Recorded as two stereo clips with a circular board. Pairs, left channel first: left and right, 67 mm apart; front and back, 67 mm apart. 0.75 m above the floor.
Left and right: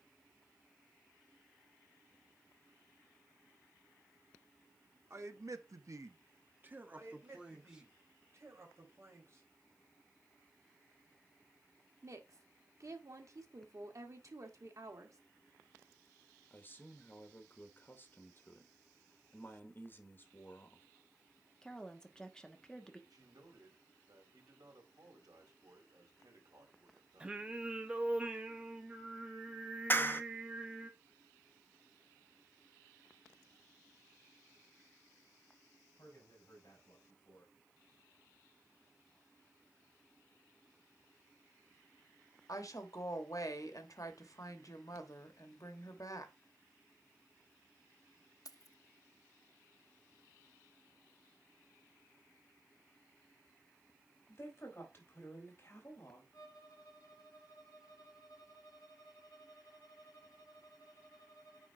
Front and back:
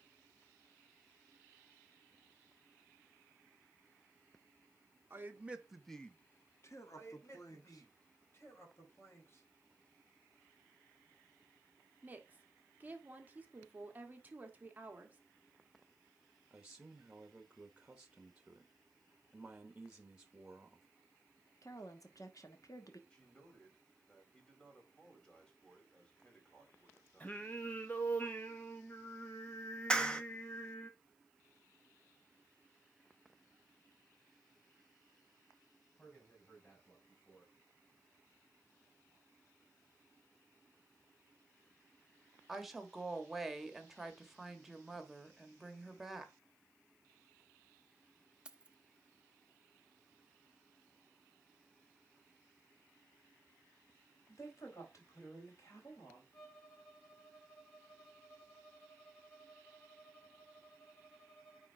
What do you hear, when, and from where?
5.1 s a man speaking: 130° right, 1.1 m; by 7.9 s 10° right, 1.9 m
6.9 s a man speaking: 50° right, 3 m
12.0 s a woman speaking: 120° right, 1.4 m
16.5 s a man speaking: 115° left, 1.1 m
21.6 s a woman speaking: 10° left, 1.1 m
23.1 s a man speaking: 80° right, 3.5 m
27.2 s singing: 30° right, 1.0 m
29.9 s a clap: 65° left, 0.8 m
36.0 s a man speaking: 70° left, 4 m
42.5 s a woman speaking: 95° left, 1.3 m
48.5 s keys jangling: 105° left, 0.6 m
54.3 s a woman speaking: 40° left, 3.5 m
56.3 s a violin: 55° left, 4.5 m